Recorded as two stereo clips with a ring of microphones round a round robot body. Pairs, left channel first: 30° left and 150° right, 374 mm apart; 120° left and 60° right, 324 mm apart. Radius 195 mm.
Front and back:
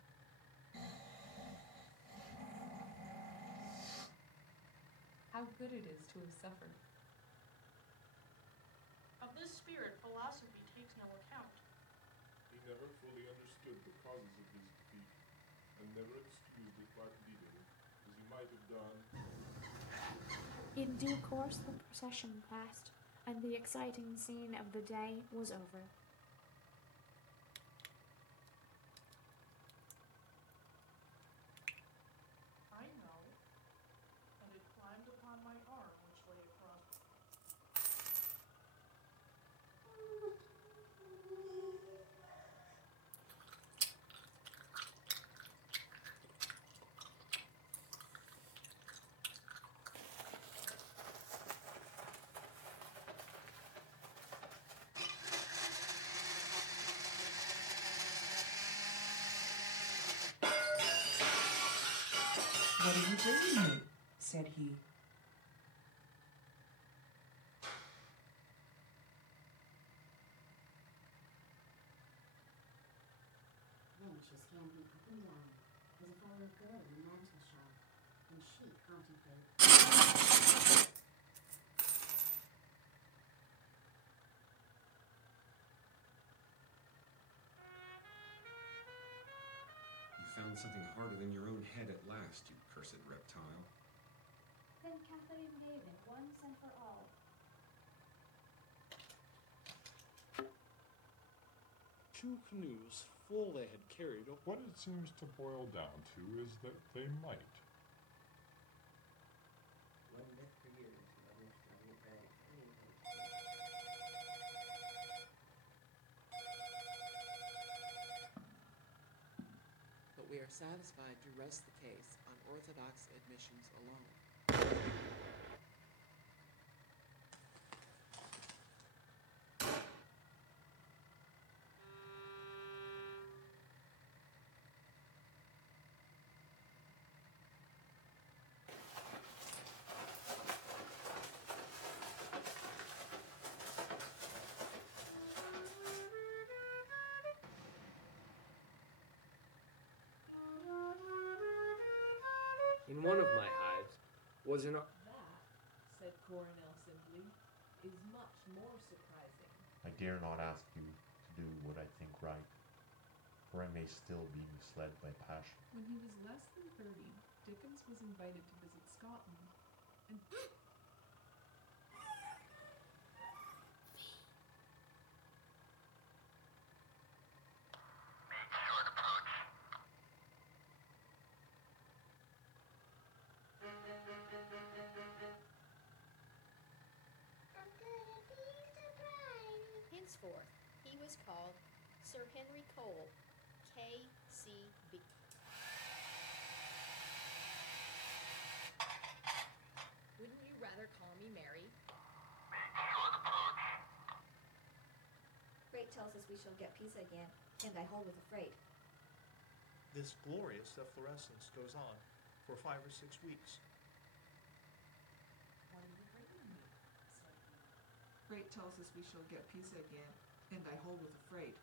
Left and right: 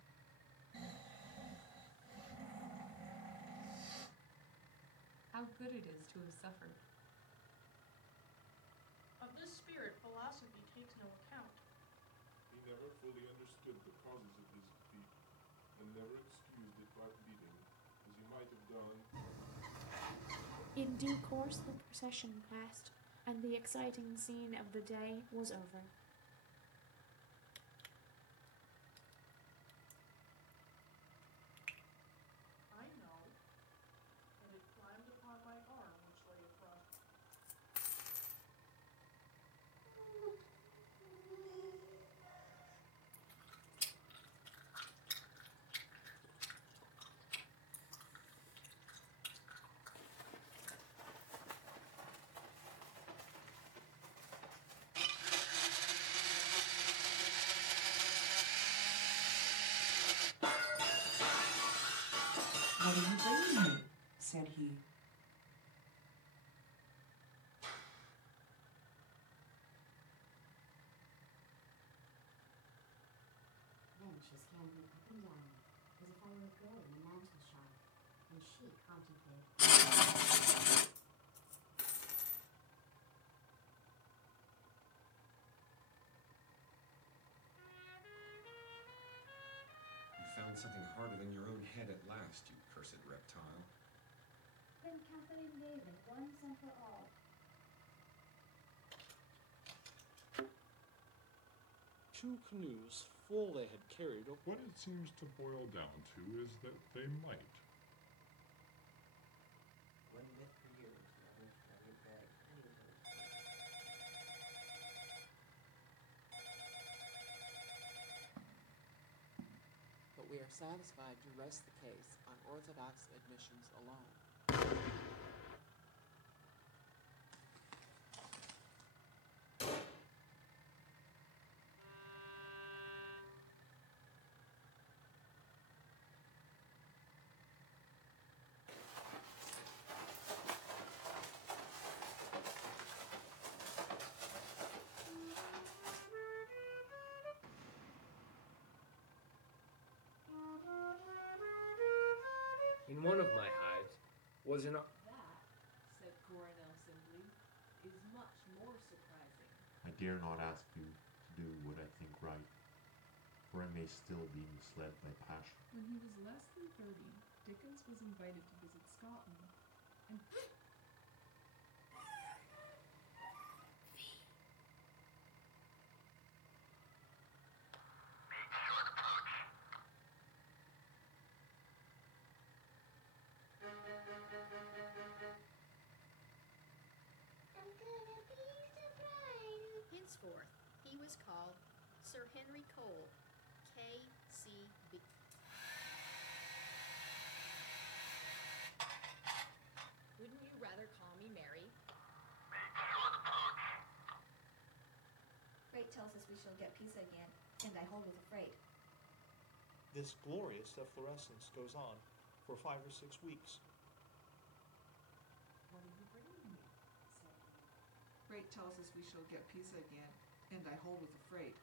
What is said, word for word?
How good it is to have suffered. Of this spirit, philosophy takes no account. He never fully understood the causes of his defeat, and never excused it by pleading, as he might have done. In due course the procession passed, and the exciting scene of the day was over. I know, and it climbed upon my arm, which lay across. "What are you bringing me?" said he. Then she scanned me up and down, as if I were a girl in a mantle shop, and she contemplated. Found something harder than your own head at last, you cursed reptile. Then Catherine David, once and for all. Two canoes full they had carried. What it seems to boil down to is that they might. One myth for years, another driving it back. But we are satisfied to rest the case on orthodox admissions alone. In one of my hives was an... That, said Coronel simply, is much more surprising. I dare not ask you to do what I think right, for I may still be misled by passion. When he was less than thirty, Dickens was invited to visit Scotland, and... Henceforth, he was called Sir Henry Cole, K C B. Wouldn't you rather call me Mary? Fate tells us we shall get peace again, and I hold with the freight. This glorious efflorescence goes on for five or six weeks. What are you bringing me? Freight tells us we shall get peace again, and I hold with the freight.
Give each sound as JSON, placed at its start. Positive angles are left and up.
{"t": 0.7, "sound": "snoring", "azimuth_deg": -115, "distance_m": 6.5}
{"t": 5.3, "sound": "a woman speaking", "azimuth_deg": -45, "distance_m": 2.0}
{"t": 9.2, "sound": "a woman speaking", "azimuth_deg": -175, "distance_m": 3.0}
{"t": 12.5, "sound": "a man speaking", "azimuth_deg": -105, "distance_m": 8.0}
{"t": 19.1, "sound": "a bird", "azimuth_deg": -95, "distance_m": 3.5}
{"t": 20.8, "sound": "a woman speaking", "azimuth_deg": -50, "distance_m": 1.3}
{"t": 27.6, "sound": "crushing", "azimuth_deg": -140, "distance_m": 0.7}
{"t": 32.7, "sound": "a woman speaking", "azimuth_deg": -160, "distance_m": 2.5}
{"t": 36.9, "sound": "a dropped coin", "azimuth_deg": 165, "distance_m": 0.8}
{"t": 39.9, "sound": "laughter", "azimuth_deg": -110, "distance_m": 4.0}
{"t": 43.1, "sound": "chewing", "azimuth_deg": -155, "distance_m": 2.5}
{"t": 50.0, "sound": "running footsteps", "azimuth_deg": 170, "distance_m": 0.6}
{"t": 55.0, "sound": "a blender", "azimuth_deg": -70, "distance_m": 0.7}
{"t": 60.4, "sound": "breaking glass", "azimuth_deg": -140, "distance_m": 3.5}
{"t": 62.8, "sound": "a woman speaking", "azimuth_deg": -105, "distance_m": 10.0}
{"t": 67.6, "sound": "a clap", "azimuth_deg": -105, "distance_m": 9.0}
{"t": 74.0, "sound": "a woman speaking", "azimuth_deg": -90, "distance_m": 4.5}
{"t": 79.6, "sound": "writing", "azimuth_deg": 160, "distance_m": 0.6}
{"t": 81.0, "sound": "a dropped coin", "azimuth_deg": -175, "distance_m": 1.7}
{"t": 87.6, "sound": "a trumpet", "azimuth_deg": -155, "distance_m": 3.5}
{"t": 90.2, "sound": "a man speaking", "azimuth_deg": -100, "distance_m": 2.5}
{"t": 94.8, "sound": "a woman speaking", "azimuth_deg": -175, "distance_m": 3.0}
{"t": 98.9, "sound": "crumpling", "azimuth_deg": -115, "distance_m": 7.0}
{"t": 100.3, "sound": "a thud", "azimuth_deg": -15, "distance_m": 1.0}
{"t": 102.1, "sound": "a man speaking", "azimuth_deg": -10, "distance_m": 1.0}
{"t": 104.5, "sound": "a man speaking", "azimuth_deg": 100, "distance_m": 1.1}
{"t": 110.1, "sound": "a man speaking", "azimuth_deg": -90, "distance_m": 3.5}
{"t": 113.0, "sound": "a ringtone", "azimuth_deg": -110, "distance_m": 8.0}
{"t": 118.4, "sound": "footsteps", "azimuth_deg": -60, "distance_m": 1.2}
{"t": 120.2, "sound": "a woman speaking", "azimuth_deg": -120, "distance_m": 0.9}
{"t": 124.5, "sound": "an explosion", "azimuth_deg": 155, "distance_m": 0.6}
{"t": 127.3, "sound": "footsteps", "azimuth_deg": -115, "distance_m": 1.7}
{"t": 129.6, "sound": "a gunshot", "azimuth_deg": -175, "distance_m": 1.2}
{"t": 131.8, "sound": "a violin", "azimuth_deg": -120, "distance_m": 4.0}
{"t": 138.7, "sound": "running footsteps", "azimuth_deg": -110, "distance_m": 4.0}
{"t": 145.1, "sound": "a flute", "azimuth_deg": -150, "distance_m": 1.2}
{"t": 147.4, "sound": "an explosion", "azimuth_deg": -120, "distance_m": 4.0}
{"t": 150.3, "sound": "a flute", "azimuth_deg": -105, "distance_m": 2.5}
{"t": 152.9, "sound": "a man speaking", "azimuth_deg": 160, "distance_m": 1.1}
{"t": 154.9, "sound": "a woman speaking", "azimuth_deg": -115, "distance_m": 4.5}
{"t": 159.8, "sound": "a man speaking", "azimuth_deg": 145, "distance_m": 1.3}
{"t": 165.7, "sound": "a woman speaking", "azimuth_deg": -125, "distance_m": 4.5}
{"t": 170.3, "sound": "a gasp", "azimuth_deg": 160, "distance_m": 1.0}
{"t": 171.9, "sound": "a squeak", "azimuth_deg": -105, "distance_m": 4.0}
{"t": 173.8, "sound": "whispering", "azimuth_deg": 95, "distance_m": 0.8}
{"t": 177.7, "sound": "a man speaking", "azimuth_deg": 165, "distance_m": 2.0}
{"t": 183.6, "sound": "a violin", "azimuth_deg": -110, "distance_m": 2.0}
{"t": 187.5, "sound": "singing", "azimuth_deg": 10, "distance_m": 1.1}
{"t": 189.9, "sound": "a woman speaking", "azimuth_deg": 95, "distance_m": 1.0}
{"t": 195.1, "sound": "a hair dryer", "azimuth_deg": 180, "distance_m": 3.5}
{"t": 198.8, "sound": "dishes clattering", "azimuth_deg": -110, "distance_m": 1.8}
{"t": 200.2, "sound": "a woman speaking", "azimuth_deg": -100, "distance_m": 1.5}
{"t": 201.9, "sound": "a man speaking", "azimuth_deg": -120, "distance_m": 3.5}
{"t": 205.7, "sound": "a woman speaking", "azimuth_deg": -105, "distance_m": 7.5}
{"t": 207.6, "sound": "chewing", "azimuth_deg": -95, "distance_m": 7.0}
{"t": 209.9, "sound": "a man speaking", "azimuth_deg": 60, "distance_m": 1.1}
{"t": 215.7, "sound": "a woman speaking", "azimuth_deg": -140, "distance_m": 3.0}
{"t": 218.3, "sound": "a woman speaking", "azimuth_deg": -105, "distance_m": 4.0}